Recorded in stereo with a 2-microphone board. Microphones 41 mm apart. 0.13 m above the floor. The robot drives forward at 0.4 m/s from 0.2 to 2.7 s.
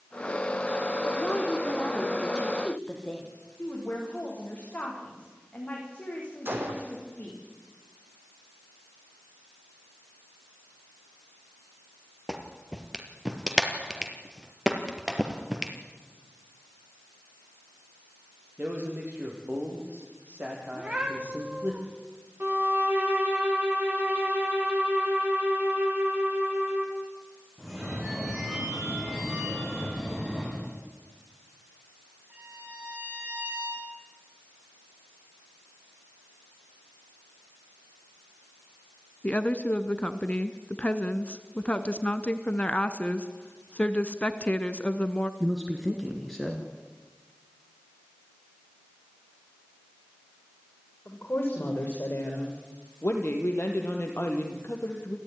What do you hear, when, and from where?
1.0 s a woman speaking: 15° left (ahead or behind), 6 m
3.6 s a woman speaking: 30° left (ahead or behind), 10 m
6.5 s a gunshot: 55° right (ahead or behind), 3.5 m
12.3 s a clap: 5° right (ahead or behind), 2.5 m
18.6 s a man speaking: 45° right (ahead or behind), 6 m
20.7 s a cat meowing: 30° right (ahead or behind), 4.5 m
22.4 s a violin: 40° right (ahead or behind), 3.5 m
27.6 s a phone ringing: 10° right (ahead or behind), 5 m
32.3 s a violin: 35° right (ahead or behind), 9.5 m
39.2 s a woman speaking: 30° left (ahead or behind), 1.2 m
45.4 s a man speaking: 5° left (ahead or behind), 2.5 m
51.0 s a woman speaking: 55° left (ahead or behind), 8.5 m
53.0 s a woman speaking: 50° left (ahead or behind), 3.5 m